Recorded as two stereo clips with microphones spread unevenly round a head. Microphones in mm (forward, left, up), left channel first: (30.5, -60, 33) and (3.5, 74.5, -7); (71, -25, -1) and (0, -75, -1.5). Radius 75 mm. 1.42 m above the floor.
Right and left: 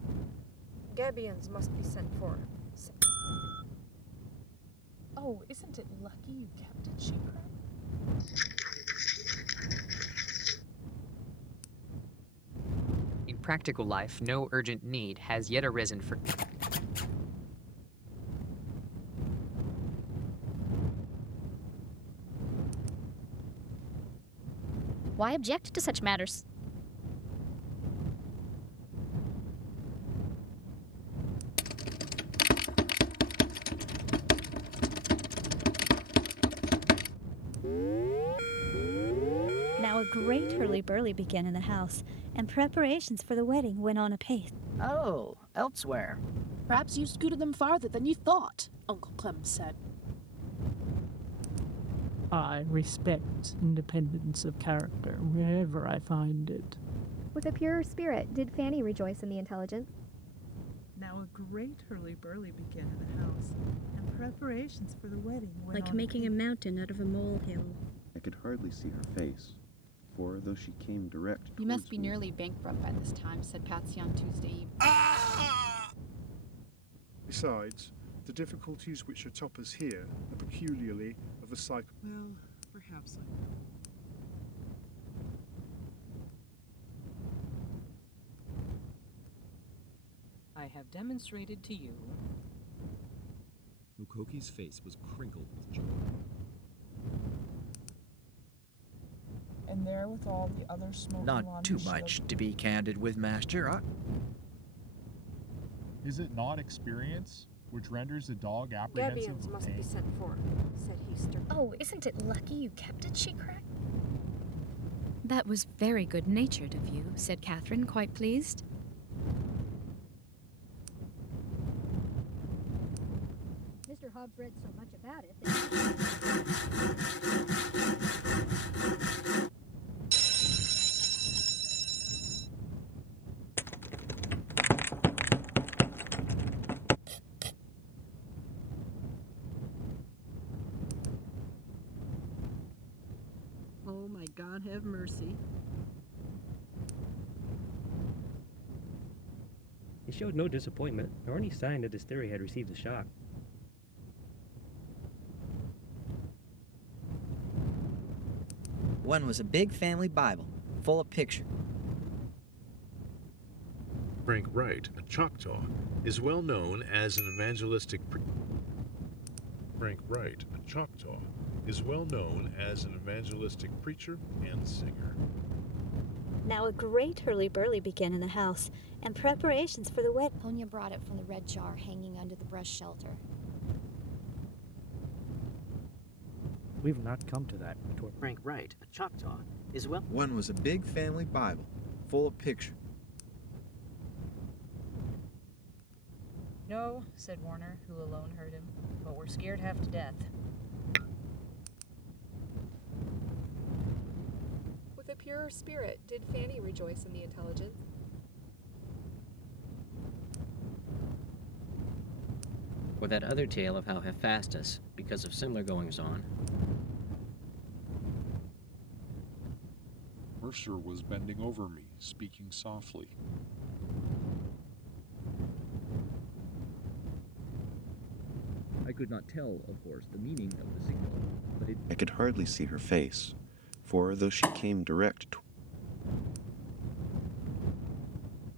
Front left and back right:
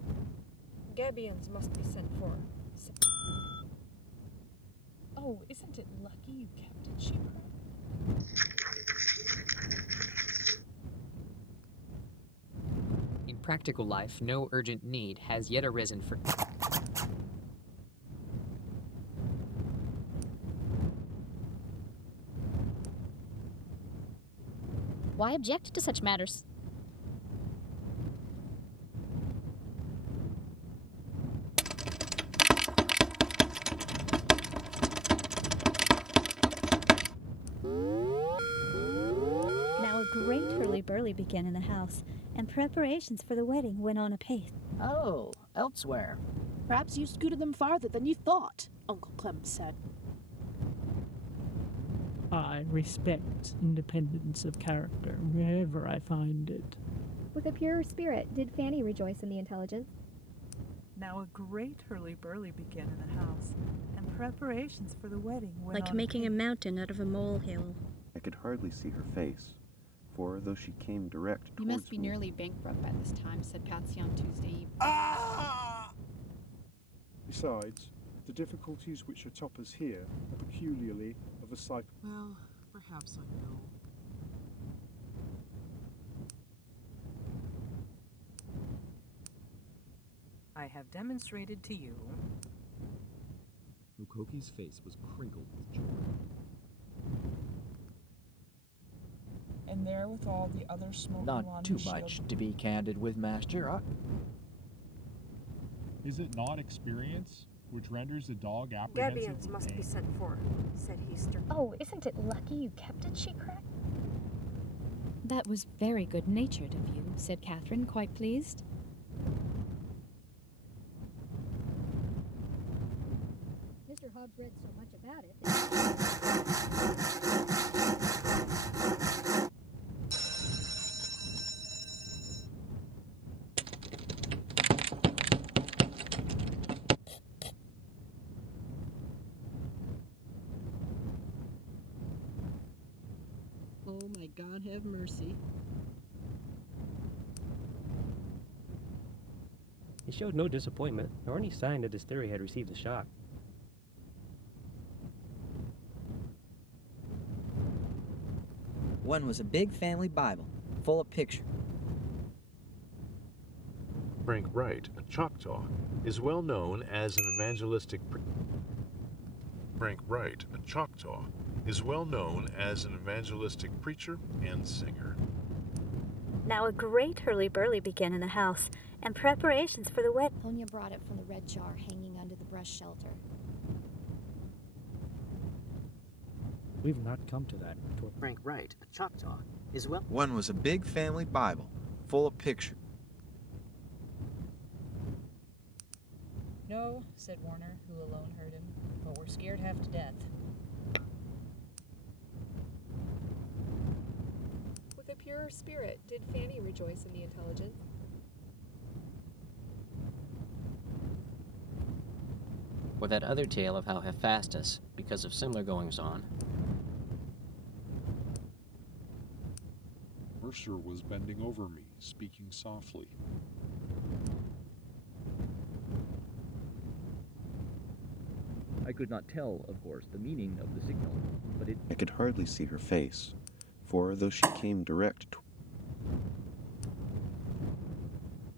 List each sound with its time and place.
0.9 s a woman speaking: 35° left
3.0 s a buzzer: 15° left
5.2 s a woman speaking: 35° left
8.2 s scissors: 80° right
13.3 s a man speaking: 20° left
16.2 s a zipper: 90° right
25.2 s a woman speaking: 10° left
31.6 s a rattle: 60° right
37.6 s an alarm: 120° right
39.8 s a woman speaking: 60° left
44.8 s a man speaking: 10° left
46.7 s a woman speaking: 165° left
52.3 s a woman speaking: 40° left
57.4 s a woman speaking: straight behind
61.0 s a woman speaking: 80° right
65.7 s a woman speaking: 60° right
68.2 s a man speaking: 85° right
71.6 s a woman speaking: 45° left
74.8 s a scream: 105° left
77.3 s a man speaking: 85° left
82.0 s a woman speaking: 115° right
90.5 s a man speaking: 25° right
94.0 s a man speaking: 155° left
99.7 s a woman speaking: 140° right
101.2 s a man speaking: 95° left
106.0 s a man speaking: 165° left
108.9 s a woman speaking: 25° right
111.5 s a woman speaking: 130° left
115.2 s a woman speaking: 75° left
123.9 s a woman speaking: 175° right
125.4 s sawing: 95° right
130.1 s a bell: 145° left
133.6 s a rattle: 160° right
137.1 s writing: 70° left
143.8 s a woman speaking: straight behind
150.1 s a man speaking: 120° right
159.0 s a man speaking: 65° left
164.3 s a man speaking: 130° left
167.2 s a bicycle bell: 40° right
169.8 s a man speaking: 60° right
176.4 s a woman speaking: 35° right
180.4 s a woman speaking: 50° left
186.8 s a man speaking: 25° left
188.2 s a man speaking: 10° right
190.1 s a man speaking: 65° right
196.7 s a woman speaking: 170° right
200.9 s tapping: 100° left
205.0 s a woman speaking: 45° left
213.0 s a man speaking: 110° right
220.4 s a man speaking: 50° left
228.8 s a man speaking: 70° right
231.9 s a man speaking: 65° left
234.4 s a thud: 115° right